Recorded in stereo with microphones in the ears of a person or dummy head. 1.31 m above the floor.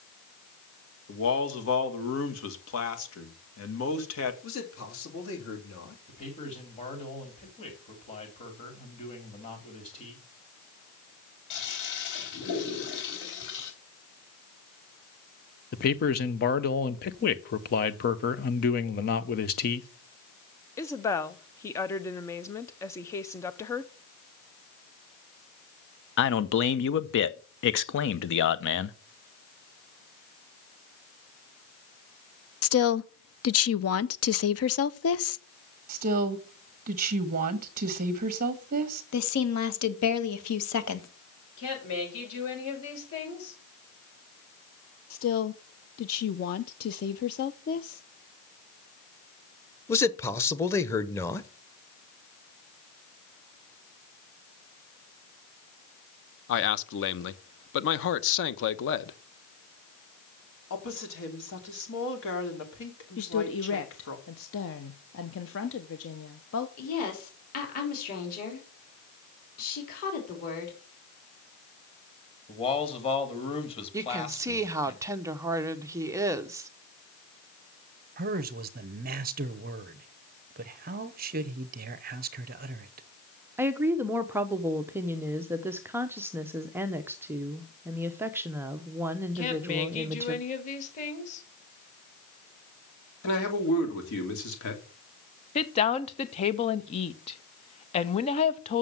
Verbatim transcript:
The walls of all the rooms was plastered, and most had... Was it possible they heard not? The papers in Bardell and Pickwick, replied Perker, undoing the knot with his teeth. The papers in Bardell and Pickwick, replied Perker, undoing the knot with his teeth. Isabel, he uttered in amazement as he hastened up to her. I don't blame you a bit, exclaimed the odd man. Still, did she want to save herself this? Still, did she want to save herself this? This scene lasted barely a few seconds. Can't Maggie do any of these things? Still, did she want to save herself this? Was it possible they heard not? I asked lamely, but my heart sank like lead. Opposite him sat a small girl in a pink and She stood white erect and stern and confronted Virginia. Both. Yes, I I'm a stranger. She caught at the word. The walls of all the rooms was plastered. You can see how tender-hearted he is. Hers was the master word, but how should he dare ask her to utter it? I agree the more probable opinion is that this consciousness is annexed to, and the affection of, one individual. Can't Maggie do any of these things? Can I have a word with you, Missus Pett? Sit down to the table and eat, and when I have told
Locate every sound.
1.1 s a man speaking: 70° left (ahead or behind), 1.8 m
4.4 s a man speaking: 75° left (ahead or behind), 3 m
6.1 s a man speaking: 35° left (ahead or behind), 3.5 m
11.5 s a toilet flushing: 60° left (ahead or behind), 3.5 m
15.7 s a man speaking: 50° left (ahead or behind), 0.9 m
20.8 s a woman speaking: 15° left (ahead or behind), 0.8 m
26.2 s a man speaking: 60° left (ahead or behind), 0.7 m
32.6 s a woman speaking: 70° left (ahead or behind), 0.7 m
35.9 s a woman speaking: 40° right (ahead or behind), 1.2 m
39.1 s a woman speaking: 85° left, 1.4 m
41.6 s a woman speaking: 80° left, 6.5 m
45.1 s a woman speaking: 50° left (ahead or behind), 0.5 m
49.9 s a man speaking: 15° left (ahead or behind), 0.8 m
56.5 s a man speaking: 65° left (ahead or behind), 0.8 m
60.7 s a woman speaking: 65° left (ahead or behind), 2.5 m
63.2 s a woman speaking: 65° left (ahead or behind), 0.9 m
66.8 s a woman speaking: 50° left (ahead or behind), 3 m
72.5 s a man speaking: 35° left (ahead or behind), 2 m
73.9 s a woman speaking: 15° right (ahead or behind), 0.8 m
78.2 s a man speaking: 40° right (ahead or behind), 0.8 m
83.6 s a woman speaking: 10° right (ahead or behind), 0.7 m
89.3 s a woman speaking: 40° left (ahead or behind), 1.9 m
93.2 s a man speaking: 70° left (ahead or behind), 2.5 m
95.5 s a woman speaking: 30° left (ahead or behind), 0.8 m